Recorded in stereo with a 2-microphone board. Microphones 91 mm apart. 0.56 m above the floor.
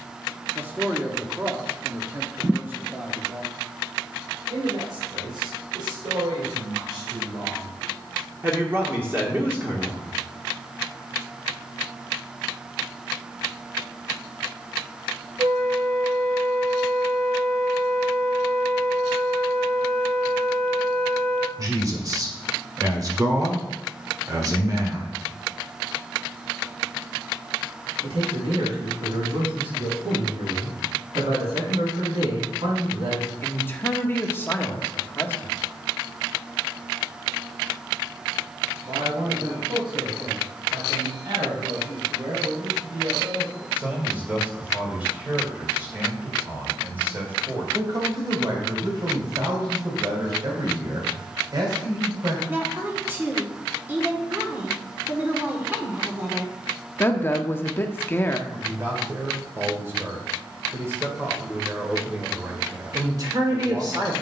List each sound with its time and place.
0.6 s a man speaking: 20° right (ahead or behind), 1.1 m
2.4 s a thud: 15° right (ahead or behind), 0.7 m
4.5 s a man speaking: 65° right (ahead or behind), 2.5 m
8.4 s a man speaking: 25° right (ahead or behind), 1.6 m
15.4 s a flute: 75° right (ahead or behind), 0.6 m
21.6 s a man speaking: 40° right (ahead or behind), 1.3 m
28.0 s a man speaking: 75° right (ahead or behind), 4 m
33.4 s a man speaking: 25° left (ahead or behind), 0.8 m
38.9 s a man speaking: 65° right (ahead or behind), 3 m
43.7 s a man speaking: 20° right (ahead or behind), 2.5 m
47.7 s a man speaking: 50° right (ahead or behind), 2.0 m
52.5 s a woman speaking: 25° right (ahead or behind), 1.6 m
57.0 s a woman speaking: 25° left (ahead or behind), 0.6 m
58.5 s a man speaking: 25° right (ahead or behind), 1.7 m
62.9 s a man speaking: 45° right (ahead or behind), 1.7 m